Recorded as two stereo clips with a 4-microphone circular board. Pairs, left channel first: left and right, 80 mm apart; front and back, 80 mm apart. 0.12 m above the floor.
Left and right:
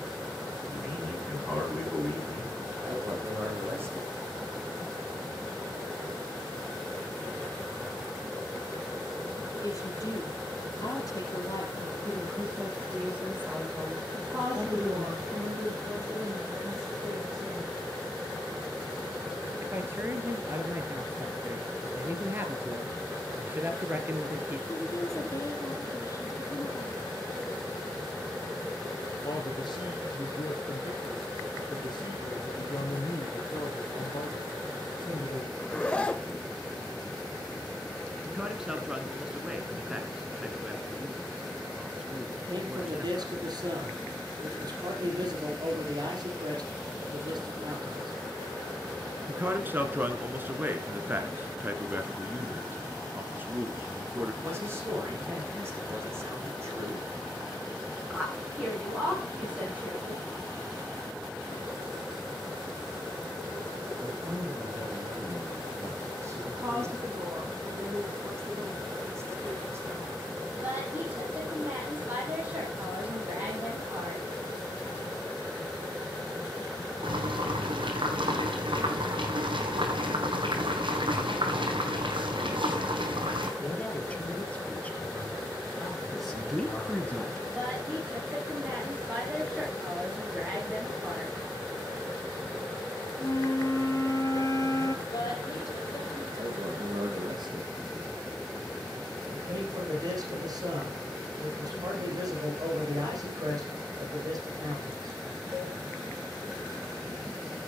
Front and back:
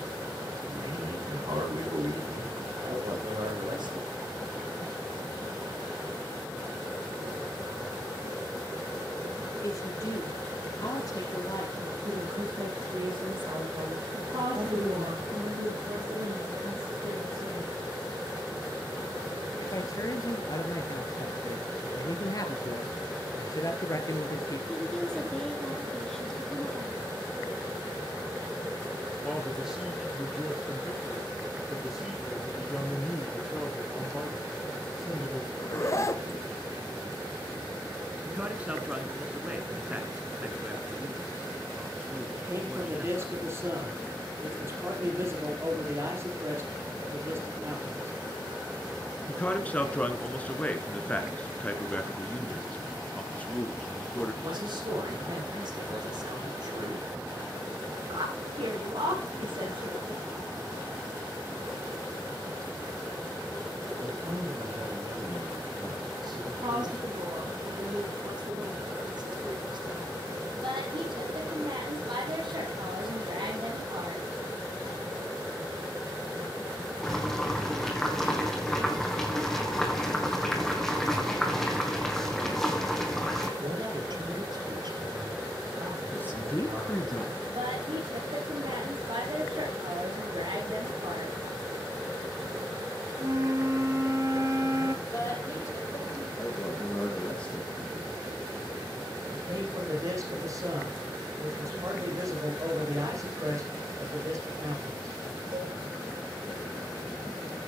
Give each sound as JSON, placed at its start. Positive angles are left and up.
{"t": 0.7, "sound": "a man speaking", "azimuth_deg": -175, "distance_m": 8.0}
{"t": 2.8, "sound": "a man speaking", "azimuth_deg": -155, "distance_m": 5.5}
{"t": 9.6, "sound": "a woman speaking", "azimuth_deg": 50, "distance_m": 4.0}
{"t": 12.0, "sound": "a woman speaking", "azimuth_deg": -160, "distance_m": 6.5}
{"t": 14.1, "sound": "a woman speaking", "azimuth_deg": -160, "distance_m": 3.5}
{"t": 19.6, "sound": "a man speaking", "azimuth_deg": -35, "distance_m": 1.9}
{"t": 24.7, "sound": "a woman speaking", "azimuth_deg": 80, "distance_m": 2.0}
{"t": 29.2, "sound": "a man speaking", "azimuth_deg": 90, "distance_m": 2.5}
{"t": 35.6, "sound": "a zipper", "azimuth_deg": 20, "distance_m": 0.7}
{"t": 38.2, "sound": "a man speaking", "azimuth_deg": -150, "distance_m": 1.2}
{"t": 42.3, "sound": "a man speaking", "azimuth_deg": -120, "distance_m": 4.0}
{"t": 49.3, "sound": "a man speaking", "azimuth_deg": -55, "distance_m": 1.4}
{"t": 54.4, "sound": "a man speaking", "azimuth_deg": -150, "distance_m": 6.5}
{"t": 58.1, "sound": "a woman speaking", "azimuth_deg": -165, "distance_m": 9.0}
{"t": 64.0, "sound": "a man speaking", "azimuth_deg": -145, "distance_m": 6.5}
{"t": 66.4, "sound": "a woman speaking", "azimuth_deg": -150, "distance_m": 4.5}
{"t": 70.6, "sound": "a woman speaking", "azimuth_deg": -160, "distance_m": 5.0}
{"t": 77.0, "sound": "boiling", "azimuth_deg": -85, "distance_m": 2.0}
{"t": 83.6, "sound": "a man speaking", "azimuth_deg": 160, "distance_m": 3.0}
{"t": 86.1, "sound": "a man speaking", "azimuth_deg": -5, "distance_m": 1.7}
{"t": 87.5, "sound": "a woman speaking", "azimuth_deg": -160, "distance_m": 8.5}
{"t": 93.2, "sound": "a flute", "azimuth_deg": 130, "distance_m": 1.0}
{"t": 95.0, "sound": "a woman speaking", "azimuth_deg": 50, "distance_m": 5.0}
{"t": 96.4, "sound": "a man speaking", "azimuth_deg": -75, "distance_m": 2.5}
{"t": 99.3, "sound": "a man speaking", "azimuth_deg": -130, "distance_m": 5.5}
{"t": 105.5, "sound": "a cowbell", "azimuth_deg": -170, "distance_m": 5.5}